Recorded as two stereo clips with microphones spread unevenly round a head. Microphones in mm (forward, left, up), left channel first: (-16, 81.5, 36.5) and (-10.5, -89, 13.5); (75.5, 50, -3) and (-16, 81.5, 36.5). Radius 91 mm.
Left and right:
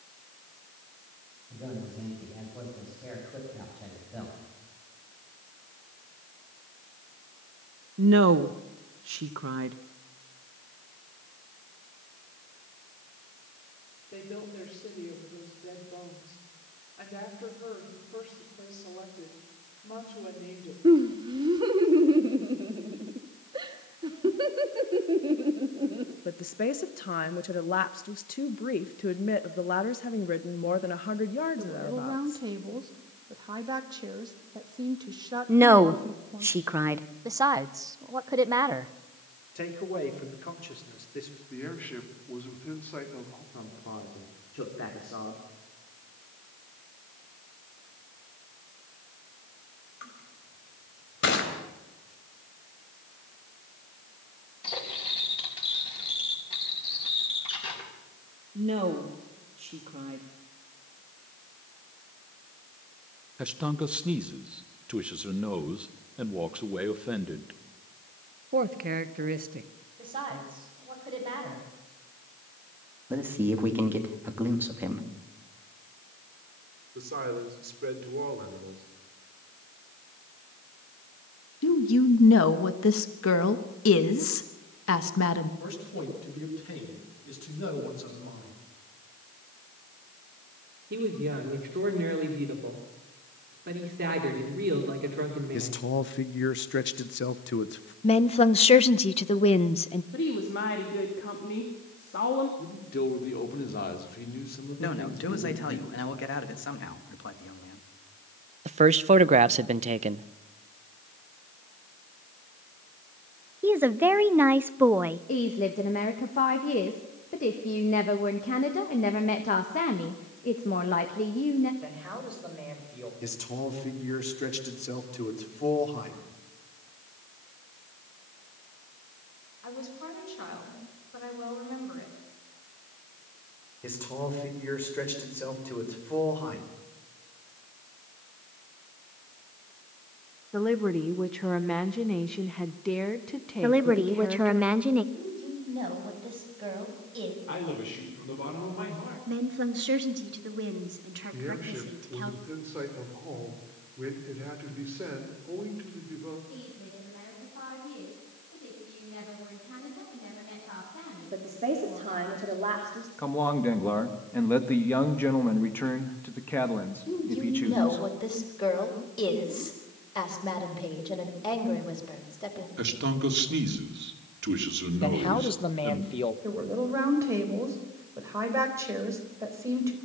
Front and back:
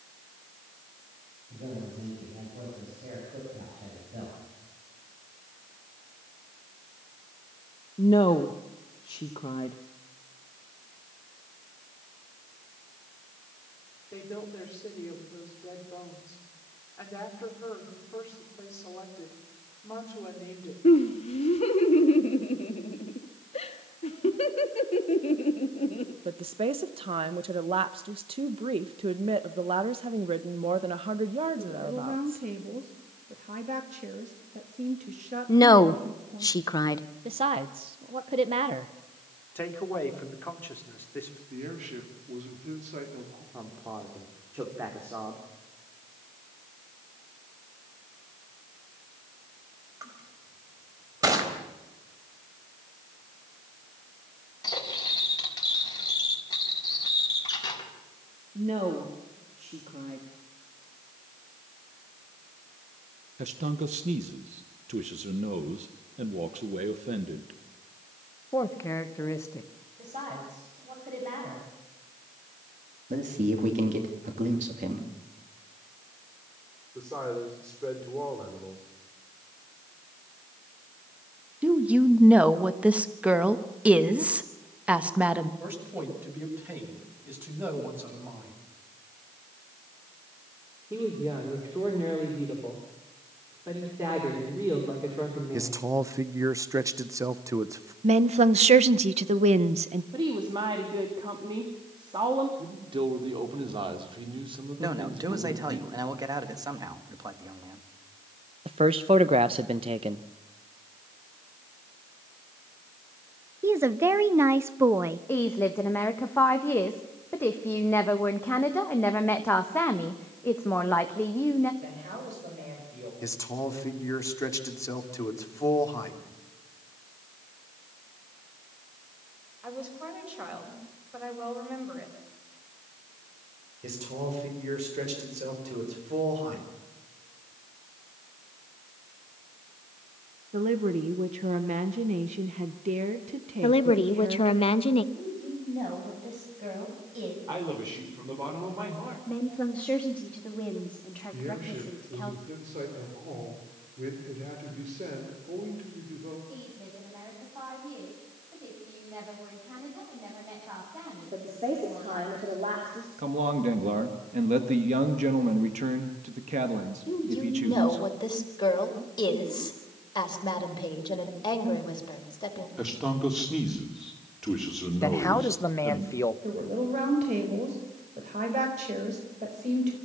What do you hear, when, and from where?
1.5 s a man speaking: straight behind, 6.5 m
8.0 s a woman speaking: 80° right, 0.7 m
14.1 s a woman speaking: 45° left, 4.5 m
20.8 s laughter: 20° right, 1.9 m
26.2 s a woman speaking: 135° left, 0.7 m
31.6 s a woman speaking: 155° right, 2 m
35.5 s a woman speaking: 20° right, 0.9 m
37.2 s a woman speaking: 145° right, 0.8 m
39.5 s a man speaking: 45° left, 3.5 m
41.5 s a man speaking: 175° left, 3 m
43.5 s a man speaking: 95° left, 3 m
50.0 s crushing: 115° left, 4 m
54.6 s cutlery clinking: 30° left, 4.5 m
58.5 s a woman speaking: 140° right, 1.9 m
63.4 s a man speaking: 165° right, 1.0 m
68.5 s a man speaking: 65° right, 1.2 m
70.0 s a woman speaking: 150° right, 5.5 m
73.1 s a man speaking: 165° right, 2.5 m
77.0 s a man speaking: 120° right, 4 m
81.6 s a woman speaking: 85° left, 1.2 m
85.6 s a man speaking: 95° left, 8.5 m
90.9 s a man speaking: 120° right, 3 m
95.5 s a man speaking: 90° left, 0.9 m
98.0 s a woman speaking: 150° left, 1.1 m
100.1 s a woman speaking: 115° left, 2.5 m
102.6 s a man speaking: 130° left, 2.5 m
104.8 s a man speaking: 105° left, 2 m
108.7 s a man speaking: 135° right, 0.6 m
113.6 s a woman speaking: 110° right, 0.6 m
115.3 s a woman speaking: 45° left, 1.4 m
121.8 s a man speaking: 170° right, 6.5 m
123.2 s a man speaking: 35° left, 3.5 m
129.6 s a woman speaking: 85° left, 7 m
133.8 s a man speaking: 170° left, 5 m
140.5 s a woman speaking: 175° right, 1.0 m
143.6 s a woman speaking: 5° right, 1.2 m
145.1 s a woman speaking: 150° right, 7 m
147.5 s a man speaking: 110° left, 4.5 m
149.3 s a woman speaking: 95° right, 2 m
151.3 s a man speaking: 165° right, 4 m
156.5 s a woman speaking: 100° left, 9 m
161.3 s a woman speaking: 140° right, 3 m
163.2 s a man speaking: 170° left, 1.5 m
167.1 s a woman speaking: 25° left, 4.5 m
172.8 s a man speaking: 110° right, 2.5 m
175.0 s a man speaking: 30° left, 1.2 m
176.4 s a woman speaking: 165° right, 4.5 m